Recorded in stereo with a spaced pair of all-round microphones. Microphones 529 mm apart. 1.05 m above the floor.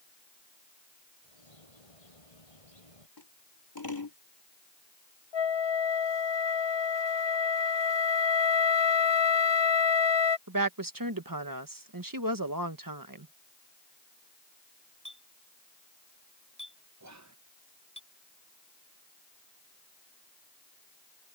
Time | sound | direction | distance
1.2 | a bird | 90° left | ?
3.2 | scissors | 40° left (ahead or behind) | ?
5.3 | a flute | 55° left (ahead or behind) | ?
10.5 | a woman speaking | 40° right (ahead or behind) | ?
15.1 | a clink | 10° left (ahead or behind) | ?
17.0 | whispering | 35° right (ahead or behind) | ?